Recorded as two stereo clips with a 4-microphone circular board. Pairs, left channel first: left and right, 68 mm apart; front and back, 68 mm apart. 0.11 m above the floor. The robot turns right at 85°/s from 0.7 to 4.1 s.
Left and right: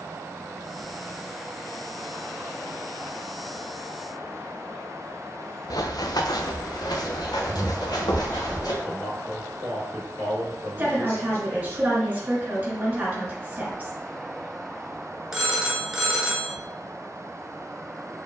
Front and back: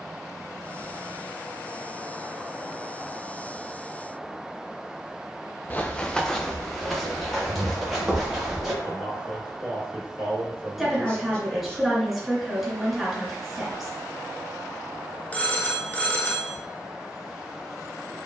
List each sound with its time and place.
5.7 s running footsteps: 70° left, 0.6 m; by 8.7 s 95° left, 2 m
8.8 s a man speaking: 55° left, 1.8 m
10.8 s a woman speaking: 90° right, 1.7 m
15.3 s a phone ringing: 20° right, 0.7 m